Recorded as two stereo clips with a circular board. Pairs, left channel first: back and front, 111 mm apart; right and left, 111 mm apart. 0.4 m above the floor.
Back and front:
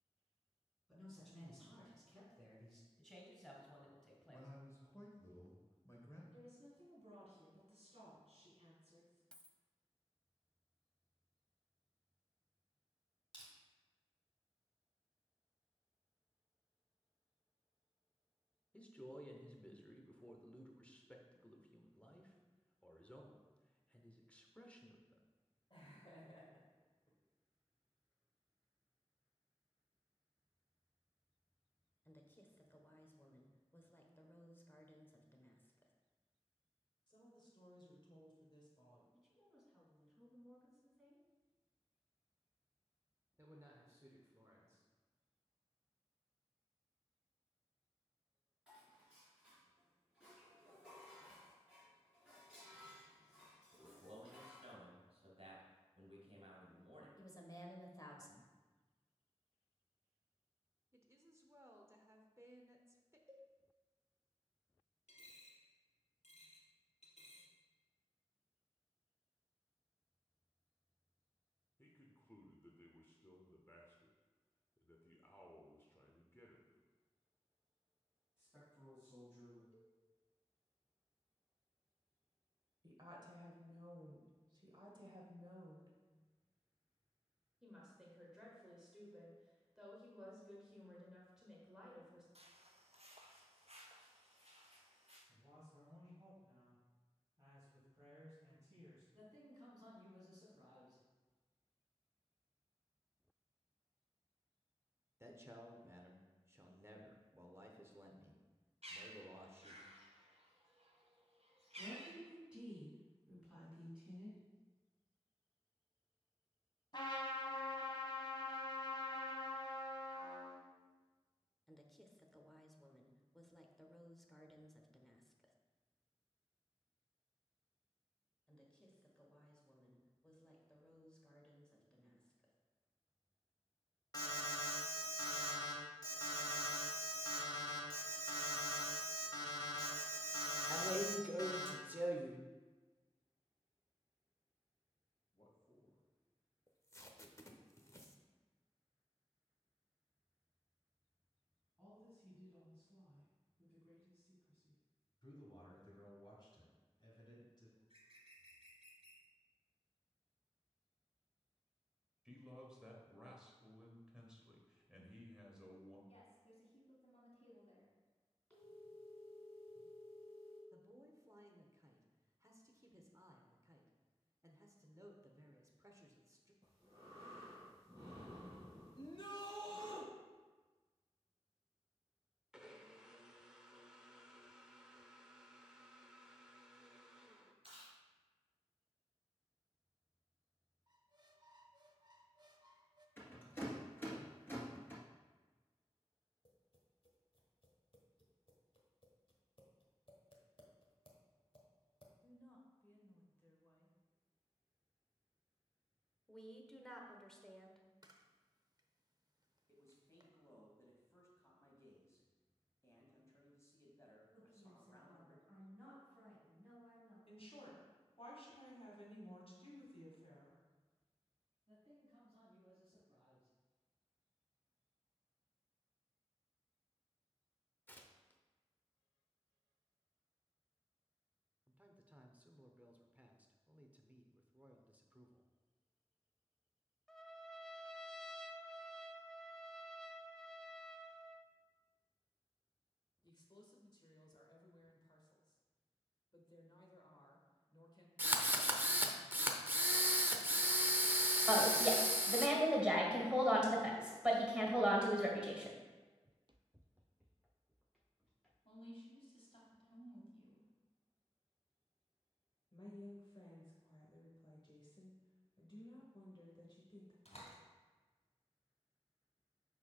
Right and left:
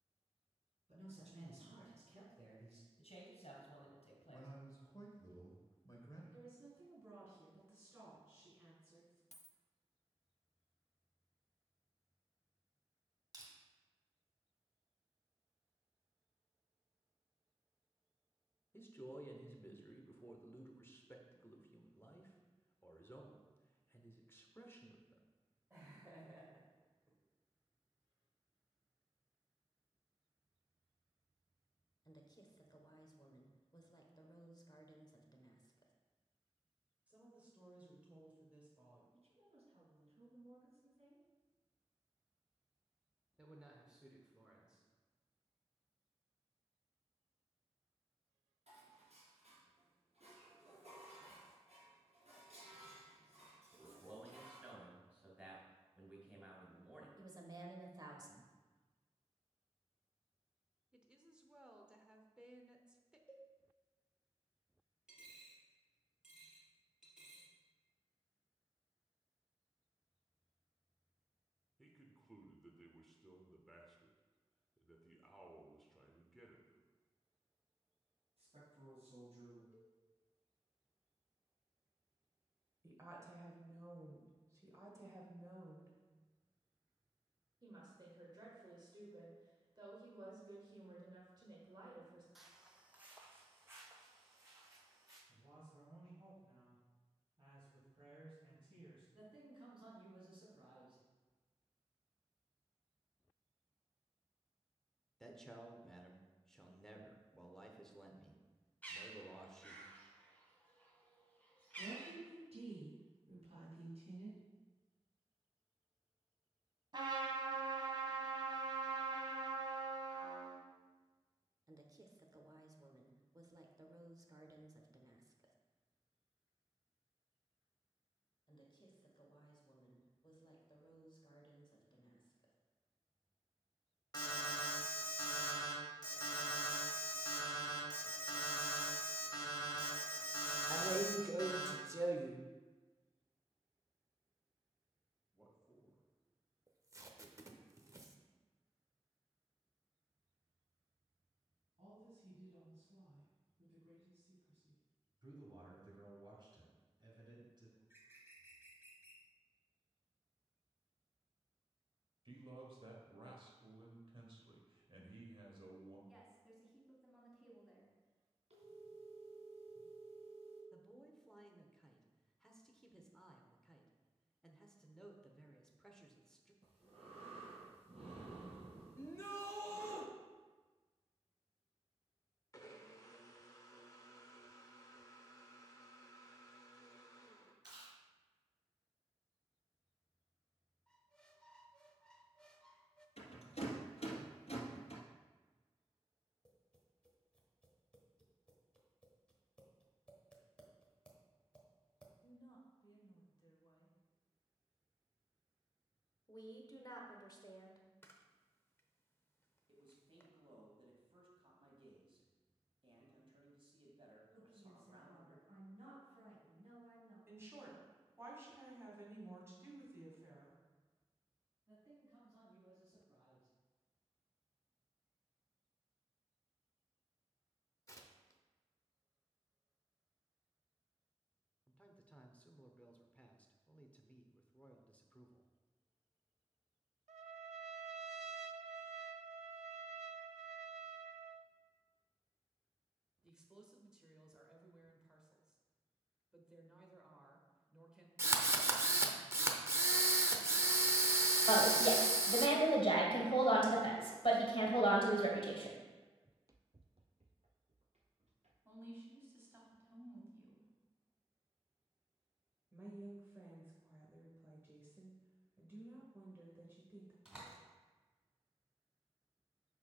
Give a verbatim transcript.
But no such man's heart is kept there. The change of sound is one that will take place. When I was quite little, my grand... There is nothing abroad here but the stars, she answered. His joy and his misery before the ludicrous spectacle of human life are his own, and his expression of them. And the kiss of the wise woman was like the rose gardens of Damascus. Some of the stories were told for this volume. Did you notice how little the Morgas was saying? That would not have suited Florence. It was blowing and snowing, so that when we came out in the morning... He was a man in a thousand. It is as well to have bayonets fixed. He concluded that they were still in the basket, and that the owl was trying to get at them. Spectral soldier. He ought to have known. She ought to have known. He must think her dreadfully stupid, though he was good-humored enough to make light of her. It was their only hope now, as with prayers and tears. The thing comes on you as a surprise. That child, madam, shall never, while life is lent me, know the lost sheep. Never indeed, replied the attendant. And the kiss of the wise woman was like the rose gardens of Damascus. And the kiss of the wise woman was like the rose gardens of Damascus. I am going to tell you. What for? All this he did on the sly, with the greatest secrecy. Through the water, the girl watched him, evident to... He loves that rascal intensely, and he has a woman. Yes, there's a heap of them on the table there. The boy flying a kite has to keep his eye on the kite, and has to note the various pressures of strip. No! We do not understand. It was faint glow that at first caught my gaze, and on turning to see it better, I saw a round. I'm not frightened. No, I'm not. In short, why should I have any more to do with the affair? The thing comes on you as a surprise. From time to time, similar bills were passed, only to meet with royal disapproval. The explosive materials are everywhere in parcels, but there neither are, nor can... Oh, yes. The man in the jag can hold on to the fence, but he can't hold on to his reputation. Only she used to stop at home with you. My young friends, quietly replied Jason, I do not wonder that you think...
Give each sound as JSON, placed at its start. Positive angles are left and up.
{"t": 0.9, "sound": "a man speaking", "azimuth_deg": 85, "distance_m": 4.0}
{"t": 3.0, "sound": "a man speaking", "azimuth_deg": -95, "distance_m": 2.5}
{"t": 4.3, "sound": "a man speaking", "azimuth_deg": -130, "distance_m": 1.9}
{"t": 6.3, "sound": "a woman speaking", "azimuth_deg": 30, "distance_m": 3.5}
{"t": 9.3, "sound": "a dropped coin", "azimuth_deg": -100, "distance_m": 0.5}
{"t": 13.3, "sound": "crushing", "azimuth_deg": 140, "distance_m": 2.5}
{"t": 18.7, "sound": "a man speaking", "azimuth_deg": -120, "distance_m": 0.9}
{"t": 25.7, "sound": "laughter", "azimuth_deg": 155, "distance_m": 2.0}
{"t": 32.0, "sound": "a woman speaking", "azimuth_deg": -120, "distance_m": 1.1}
{"t": 37.1, "sound": "a woman speaking", "azimuth_deg": 165, "distance_m": 2.0}
{"t": 39.1, "sound": "a woman speaking", "azimuth_deg": 85, "distance_m": 3.0}
{"t": 43.4, "sound": "a man speaking", "azimuth_deg": 15, "distance_m": 1.0}
{"t": 48.7, "sound": "dishes clattering", "azimuth_deg": 80, "distance_m": 3.5}
{"t": 53.7, "sound": "a man speaking", "azimuth_deg": 15, "distance_m": 2.5}
{"t": 57.2, "sound": "a woman speaking", "azimuth_deg": 135, "distance_m": 1.3}
{"t": 60.9, "sound": "a woman speaking", "azimuth_deg": 20, "distance_m": 0.8}
{"t": 63.3, "sound": "a cowbell", "azimuth_deg": -25, "distance_m": 1.6}
{"t": 65.1, "sound": "a dropped coin", "azimuth_deg": 175, "distance_m": 2.5}
{"t": 71.8, "sound": "a man speaking", "azimuth_deg": -175, "distance_m": 0.8}
{"t": 78.4, "sound": "a man speaking", "azimuth_deg": 85, "distance_m": 3.0}
{"t": 79.7, "sound": "a cowbell", "azimuth_deg": 165, "distance_m": 2.5}
{"t": 82.8, "sound": "a woman speaking", "azimuth_deg": 35, "distance_m": 1.5}
{"t": 87.6, "sound": "a woman speaking", "azimuth_deg": 80, "distance_m": 1.5}
{"t": 92.3, "sound": "footsteps", "azimuth_deg": 0, "distance_m": 0.9}
{"t": 95.3, "sound": "a man speaking", "azimuth_deg": 55, "distance_m": 2.5}
{"t": 99.1, "sound": "a man speaking", "azimuth_deg": 50, "distance_m": 4.0}
{"t": 105.2, "sound": "a man speaking", "azimuth_deg": -10, "distance_m": 0.9}
{"t": 108.8, "sound": "a bird", "azimuth_deg": -15, "distance_m": 1.7}
{"t": 111.8, "sound": "a woman speaking", "azimuth_deg": 85, "distance_m": 3.0}
{"t": 116.9, "sound": "a trumpet", "azimuth_deg": 135, "distance_m": 1.5}
{"t": 121.7, "sound": "a woman speaking", "azimuth_deg": 95, "distance_m": 0.9}
{"t": 128.5, "sound": "a woman speaking", "azimuth_deg": -100, "distance_m": 2.0}
{"t": 134.1, "sound": "an alarm", "azimuth_deg": -135, "distance_m": 2.0}
{"t": 140.7, "sound": "a man speaking", "azimuth_deg": 60, "distance_m": 0.9}
{"t": 145.3, "sound": "a man speaking", "azimuth_deg": 170, "distance_m": 2.0}
{"t": 146.7, "sound": "tape being pulled", "azimuth_deg": 135, "distance_m": 0.7}
{"t": 151.8, "sound": "a woman speaking", "azimuth_deg": 75, "distance_m": 3.0}
{"t": 155.2, "sound": "a man speaking", "azimuth_deg": 135, "distance_m": 2.5}
{"t": 157.8, "sound": "a bird", "azimuth_deg": 20, "distance_m": 1.1}
{"t": 162.2, "sound": "a man speaking", "azimuth_deg": 80, "distance_m": 1.7}
{"t": 166.1, "sound": "a woman speaking", "azimuth_deg": 175, "distance_m": 2.5}
{"t": 168.5, "sound": "a phone ringing", "azimuth_deg": 100, "distance_m": 2.5}
{"t": 170.7, "sound": "a man speaking", "azimuth_deg": -10, "distance_m": 1.0}
{"t": 176.6, "sound": "breathing", "azimuth_deg": 65, "distance_m": 4.0}
{"t": 179.0, "sound": "a shout", "azimuth_deg": -150, "distance_m": 1.3}
{"t": 182.5, "sound": "a blender", "azimuth_deg": -75, "distance_m": 0.8}
{"t": 187.6, "sound": "chewing", "azimuth_deg": 40, "distance_m": 3.5}
{"t": 190.9, "sound": "a squeak", "azimuth_deg": -15, "distance_m": 0.7}
{"t": 193.2, "sound": "a rattle", "azimuth_deg": -110, "distance_m": 1.8}
{"t": 196.4, "sound": "tapping", "azimuth_deg": -170, "distance_m": 1.3}
{"t": 202.2, "sound": "a woman speaking", "azimuth_deg": -115, "distance_m": 1.6}
{"t": 206.3, "sound": "a woman speaking", "azimuth_deg": -100, "distance_m": 1.1}
{"t": 208.0, "sound": "a camera shutter", "azimuth_deg": -30, "distance_m": 0.7}
{"t": 209.7, "sound": "a man speaking", "azimuth_deg": 120, "distance_m": 2.0}
{"t": 214.3, "sound": "a woman speaking", "azimuth_deg": 75, "distance_m": 3.5}
{"t": 217.3, "sound": "a woman speaking", "azimuth_deg": 155, "distance_m": 2.5}
{"t": 221.7, "sound": "a man speaking", "azimuth_deg": 30, "distance_m": 3.5}
{"t": 227.9, "sound": "tearing paper", "azimuth_deg": -125, "distance_m": 0.7}
{"t": 231.7, "sound": "a man speaking", "azimuth_deg": -45, "distance_m": 0.7}
{"t": 237.1, "sound": "a trumpet", "azimuth_deg": 95, "distance_m": 0.5}
{"t": 243.2, "sound": "a man speaking", "azimuth_deg": 170, "distance_m": 1.3}
{"t": 248.2, "sound": "a drill", "azimuth_deg": 55, "distance_m": 0.7}
{"t": 251.5, "sound": "a woman speaking", "azimuth_deg": -80, "distance_m": 2.0}
{"t": 256.2, "sound": "running footsteps", "azimuth_deg": 5, "distance_m": 0.6}
{"t": 258.6, "sound": "a woman speaking", "azimuth_deg": 155, "distance_m": 2.5}
{"t": 262.7, "sound": "a woman speaking", "azimuth_deg": 155, "distance_m": 1.2}
{"t": 267.2, "sound": "a door slam", "azimuth_deg": 175, "distance_m": 3.0}